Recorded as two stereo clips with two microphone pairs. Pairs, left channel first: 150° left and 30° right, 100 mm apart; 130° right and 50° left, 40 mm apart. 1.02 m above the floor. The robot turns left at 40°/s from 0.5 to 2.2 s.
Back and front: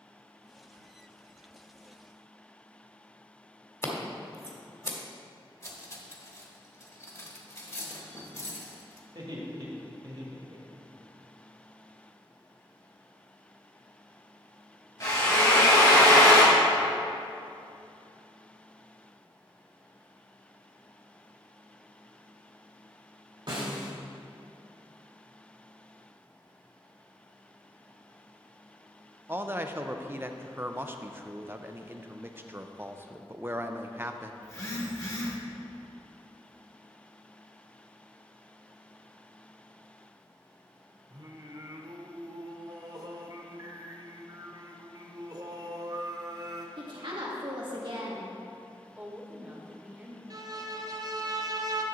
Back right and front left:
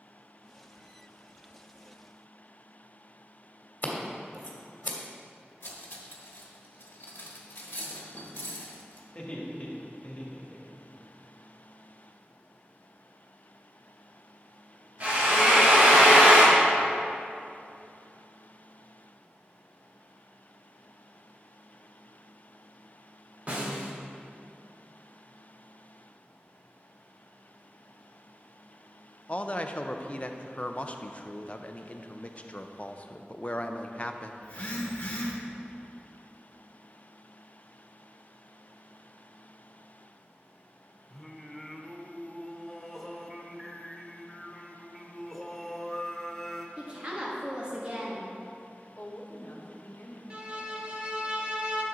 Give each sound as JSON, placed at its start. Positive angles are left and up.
{"t": 3.8, "sound": "scissors", "azimuth_deg": -155, "distance_m": 1.4}
{"t": 5.6, "sound": "cutlery clinking", "azimuth_deg": -155, "distance_m": 1.4}
{"t": 9.2, "sound": "laughter", "azimuth_deg": -70, "distance_m": 1.8}
{"t": 15.0, "sound": "a drill", "azimuth_deg": 100, "distance_m": 3.0}
{"t": 23.5, "sound": "a snare drum", "azimuth_deg": 0, "distance_m": 1.8}
{"t": 29.3, "sound": "a man speaking", "azimuth_deg": -90, "distance_m": 0.5}
{"t": 34.4, "sound": "a phone buzzing", "azimuth_deg": -165, "distance_m": 1.5}
{"t": 41.1, "sound": "singing", "azimuth_deg": -40, "distance_m": 0.8}
{"t": 46.8, "sound": "a woman speaking", "azimuth_deg": -5, "distance_m": 1.8}
{"t": 49.0, "sound": "a woman speaking", "azimuth_deg": -105, "distance_m": 1.3}
{"t": 50.3, "sound": "a violin", "azimuth_deg": 0, "distance_m": 0.8}